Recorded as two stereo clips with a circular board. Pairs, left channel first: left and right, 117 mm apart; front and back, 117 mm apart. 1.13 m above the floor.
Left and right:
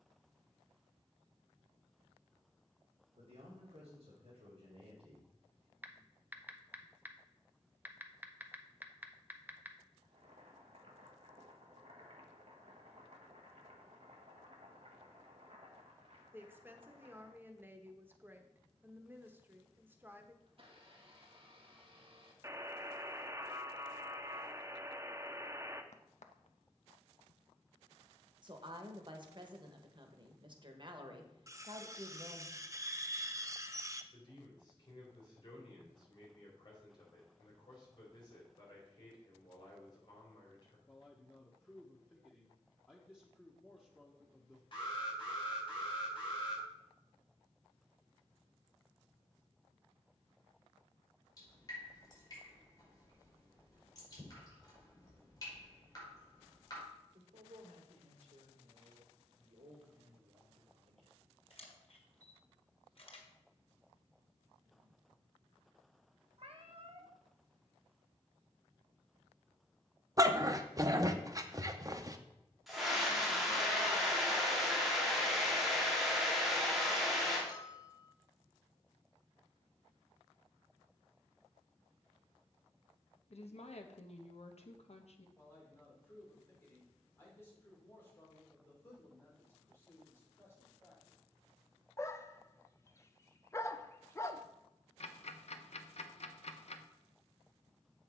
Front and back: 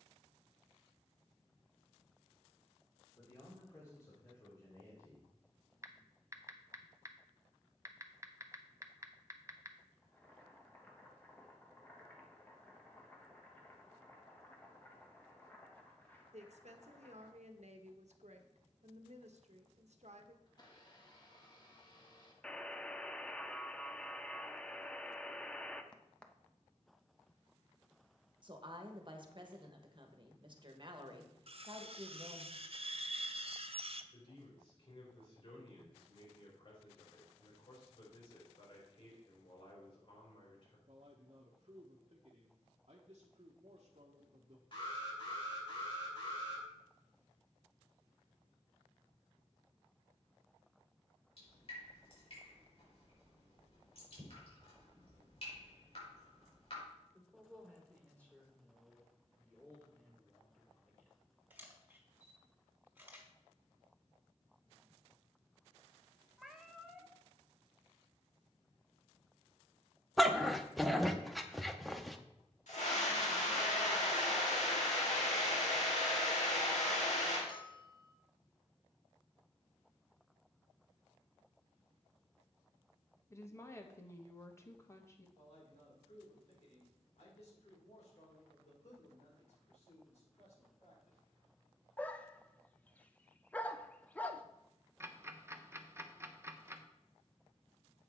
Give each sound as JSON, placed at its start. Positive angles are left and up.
{"t": 3.2, "sound": "a man speaking", "azimuth_deg": -60, "distance_m": 2.5}
{"t": 5.8, "sound": "typing on a keyboard", "azimuth_deg": -150, "distance_m": 0.7}
{"t": 10.0, "sound": "boiling", "azimuth_deg": -75, "distance_m": 1.5}
{"t": 16.3, "sound": "a woman speaking", "azimuth_deg": -165, "distance_m": 1.0}
{"t": 20.5, "sound": "a blender", "azimuth_deg": -50, "distance_m": 1.5}
{"t": 22.4, "sound": "a buzzer", "azimuth_deg": -70, "distance_m": 0.6}
{"t": 25.9, "sound": "a crack", "azimuth_deg": 80, "distance_m": 0.7}
{"t": 28.4, "sound": "a woman speaking", "azimuth_deg": -135, "distance_m": 1.2}
{"t": 31.5, "sound": "cutlery clinking", "azimuth_deg": -150, "distance_m": 0.5}
{"t": 34.1, "sound": "a man speaking", "azimuth_deg": 40, "distance_m": 4.0}
{"t": 40.9, "sound": "a man speaking", "azimuth_deg": 165, "distance_m": 1.1}
{"t": 44.7, "sound": "an alarm", "azimuth_deg": 45, "distance_m": 3.5}
{"t": 51.4, "sound": "dripping", "azimuth_deg": 35, "distance_m": 4.5}
{"t": 57.1, "sound": "a man speaking", "azimuth_deg": -80, "distance_m": 3.0}
{"t": 61.5, "sound": "a camera shutter", "azimuth_deg": 105, "distance_m": 1.9}
{"t": 66.4, "sound": "a cat meowing", "azimuth_deg": -90, "distance_m": 0.9}
{"t": 70.2, "sound": "a dog barking", "azimuth_deg": -90, "distance_m": 0.6}
{"t": 72.7, "sound": "a scream", "azimuth_deg": 0, "distance_m": 2.0}
{"t": 77.5, "sound": "a bell", "azimuth_deg": 40, "distance_m": 0.9}
{"t": 83.3, "sound": "a woman speaking", "azimuth_deg": 65, "distance_m": 1.0}
{"t": 85.4, "sound": "a man speaking", "azimuth_deg": 20, "distance_m": 4.5}
{"t": 92.0, "sound": "a dog barking", "azimuth_deg": 60, "distance_m": 0.5}
{"t": 95.0, "sound": "ticking", "azimuth_deg": 110, "distance_m": 0.6}